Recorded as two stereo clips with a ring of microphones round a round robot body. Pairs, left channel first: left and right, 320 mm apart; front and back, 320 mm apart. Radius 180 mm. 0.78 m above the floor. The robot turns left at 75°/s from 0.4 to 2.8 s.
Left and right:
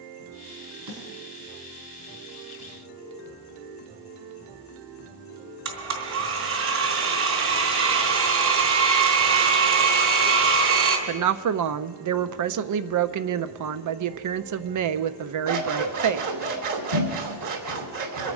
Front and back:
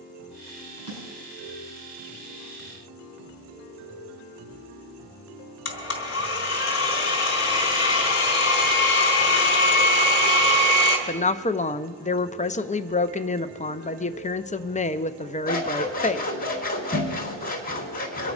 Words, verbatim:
But not for long. They were presently broken in upon by the appearance of May with a very bright face.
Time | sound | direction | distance
0.9 | a snare drum | 45° right | 8 m
5.7 | a blender | 55° right | 3.5 m
11.1 | a woman speaking | 65° right | 0.6 m
15.5 | scissors | 65° right | 3 m